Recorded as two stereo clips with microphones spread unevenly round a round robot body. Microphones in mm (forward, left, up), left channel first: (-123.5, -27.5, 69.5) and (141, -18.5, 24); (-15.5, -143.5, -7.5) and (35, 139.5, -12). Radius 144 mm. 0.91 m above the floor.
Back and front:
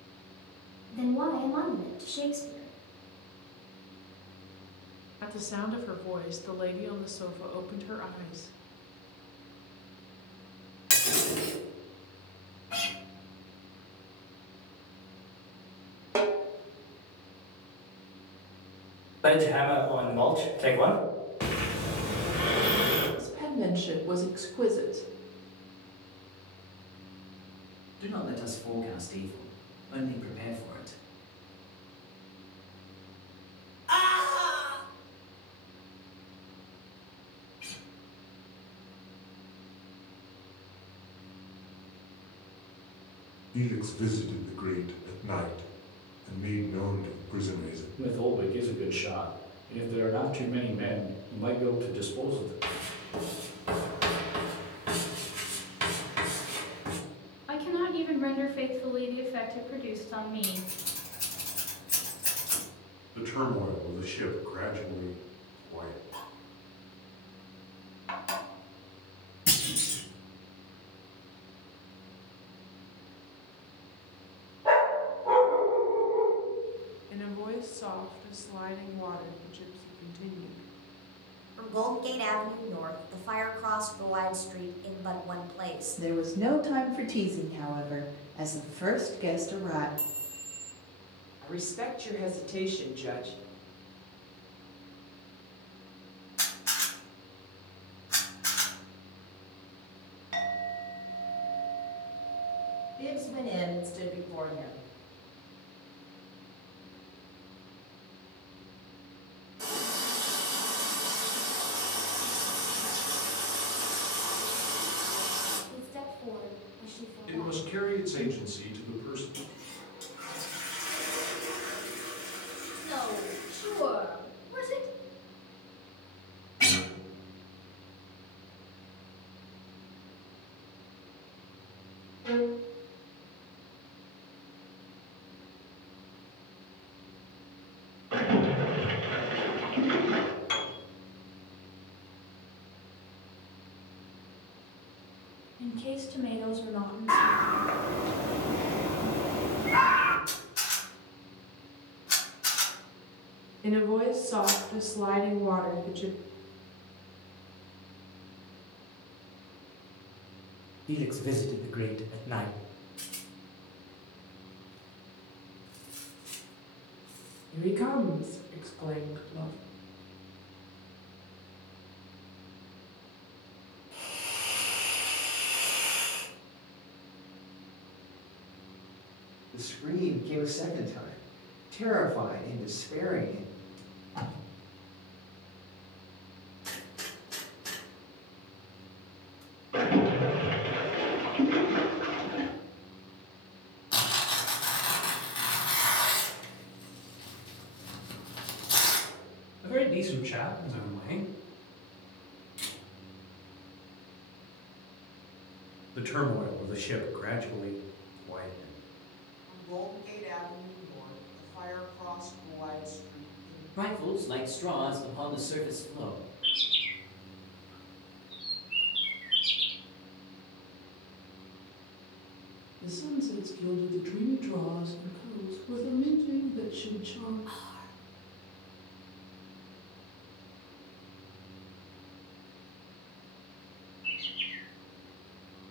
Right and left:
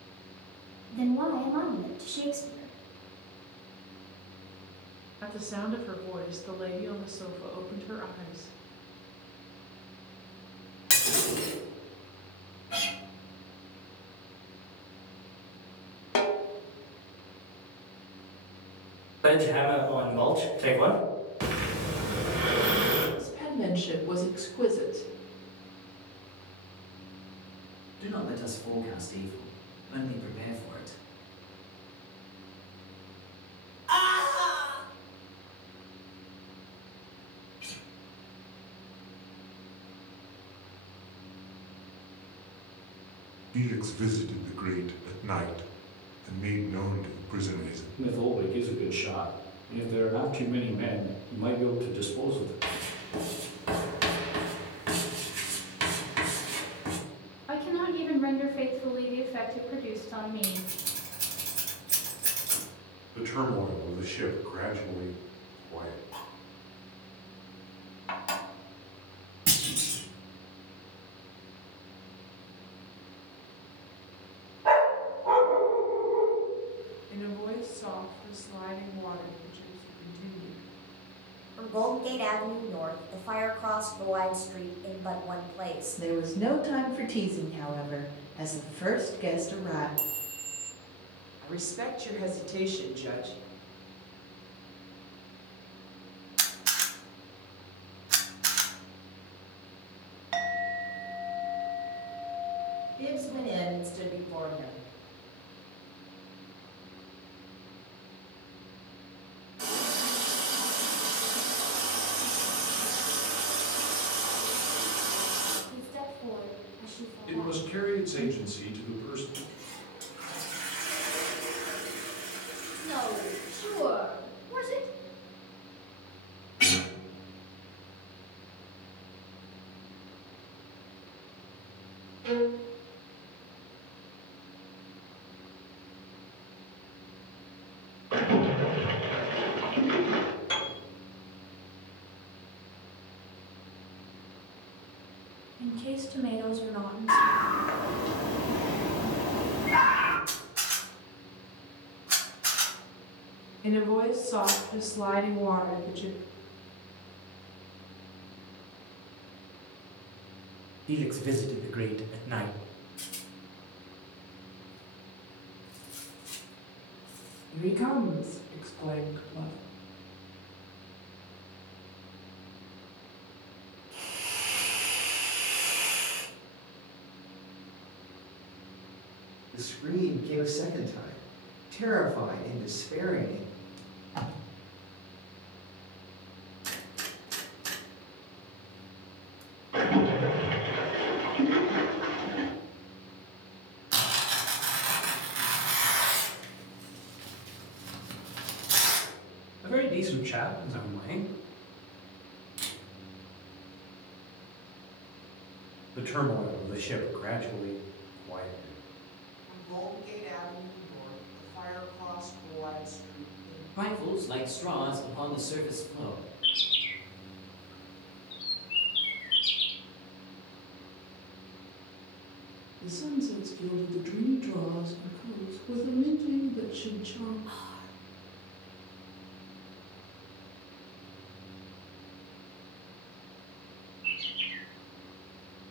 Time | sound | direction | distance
0.9 | a woman speaking | 100° left | 1.6 m
5.2 | a woman speaking | 165° left | 0.5 m
10.9 | breaking glass | 145° right | 0.9 m
12.7 | a guitar | 155° right | 1.5 m
16.1 | a snare drum | 80° right | 0.5 m
19.2 | hammering | 115° left | 1.4 m
21.4 | breathing | 100° left | 1.3 m
23.2 | a woman speaking | 55° right | 0.5 m
28.0 | a man speaking | 145° right | 1.4 m
33.9 | a scream | 125° left | 1.7 m
37.6 | a guitar | 150° right | 1.8 m
43.5 | a man speaking | 105° left | 0.7 m
48.0 | a man speaking | 45° left | 1.2 m
52.6 | writing | 70° left | 1.2 m
57.5 | a woman speaking | 175° right | 0.9 m
60.4 | scissors | 130° left | 1.5 m
63.1 | a man speaking | 115° left | 1.6 m
66.1 | cutlery clinking | 125° right | 1.1 m
69.5 | a clunk | 125° left | 1.8 m
74.7 | a dog barking | 85° left | 1.0 m
77.1 | a woman speaking | 145° right | 0.5 m
81.6 | a woman speaking | straight ahead | 0.6 m
86.0 | a woman speaking | 25° right | 0.9 m
90.0 | a chime | 100° left | 0.6 m
91.4 | a woman speaking | 85° left | 0.8 m
96.4 | a camera shutter | 100° left | 0.5 m
100.3 | a clink | 60° left | 0.6 m
103.0 | a woman speaking | 120° left | 1.7 m
109.6 | a running tap | 80° left | 1.0 m
115.7 | a woman speaking | 110° left | 1.4 m
117.3 | a man speaking | 145° right | 1.5 m
119.3 | a toilet flushing | 120° left | 1.7 m
122.8 | a woman speaking | 135° left | 0.9 m
126.6 | a guitar | 105° right | 1.3 m
132.2 | a violin | 100° left | 0.8 m
138.1 | a splash | 40° left | 0.7 m
140.5 | a piano | 175° right | 1.0 m
145.6 | a woman speaking | 115° left | 0.7 m
147.1 | a scream | 95° right | 1.2 m
150.3 | a camera shutter | 160° left | 1.0 m
153.6 | a woman speaking | 80° right | 1.4 m
160.9 | a man speaking | 100° left | 0.5 m
163.0 | a rattle | 85° right | 0.9 m
167.5 | a woman speaking | 135° right | 1.5 m
173.9 | a hiss | 125° left | 1.0 m
179.5 | a man speaking | 100° left | 0.8 m
183.8 | tape being pulled | 80° left | 0.7 m
186.6 | a gunshot | 100° left | 0.6 m
189.7 | a splash | 40° left | 1.2 m
193.9 | tearing paper | 105° left | 0.5 m
199.6 | a man speaking | 175° left | 1.0 m
202.6 | a camera shutter | 120° left | 0.7 m
205.9 | a man speaking | straight behind | 0.7 m
209.5 | a woman speaking | 160° right | 1.6 m
213.8 | a man speaking | 125° right | 0.7 m
216.4 | a bird | 100° right | 0.6 m
222.8 | a woman speaking | 145° left | 0.9 m
227.4 | whispering | 60° left | 0.7 m
234.0 | a bird | 130° left | 1.5 m